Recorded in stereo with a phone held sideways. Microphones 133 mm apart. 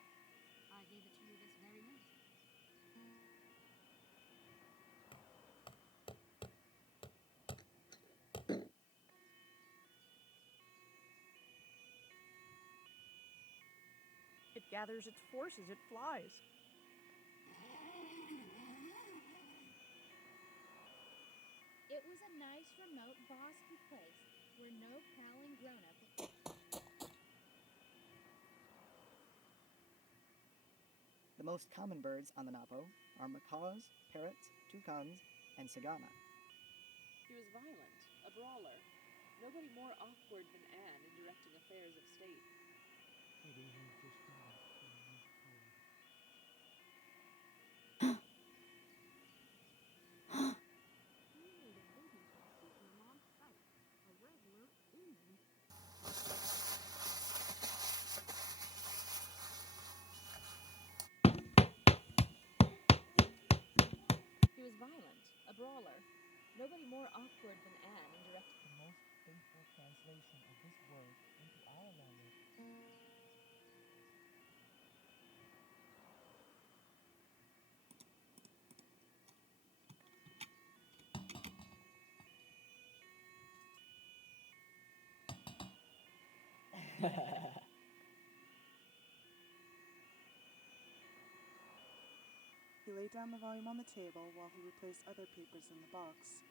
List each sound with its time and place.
0.7 s a woman speaking: centre (ahead or behind)
3.0 s a guitar: 90° left
5.1 s knocking: 40° left (ahead or behind)
7.6 s a door slam: 35° left (ahead or behind)
14.6 s a woman speaking: 15° left (ahead or behind)
17.5 s a zipper: 75° left (ahead or behind)
21.9 s a woman speaking: 70° left (ahead or behind)
26.2 s running footsteps: 5° right (ahead or behind); by 27.2 s centre (ahead or behind)
31.4 s a man speaking: 60° right (ahead or behind)
37.3 s a woman speaking: 65° right (ahead or behind)
43.4 s a man speaking: 75° left (ahead or behind)
48.0 s a gasp: 55° left (ahead or behind)
51.3 s a woman speaking: 25° left (ahead or behind)
55.7 s crumpling: 30° right (ahead or behind)
61.2 s hammering: 50° left (ahead or behind)
64.6 s a woman speaking: 45° left (ahead or behind)
68.6 s a woman speaking: 75° left (ahead or behind)
72.6 s a guitar: 80° left
77.9 s typing on a keyboard: 55° right (ahead or behind)
81.1 s a clunk: 40° left (ahead or behind)
86.7 s laughter: 60° left (ahead or behind)
92.9 s a woman speaking: 40° right (ahead or behind)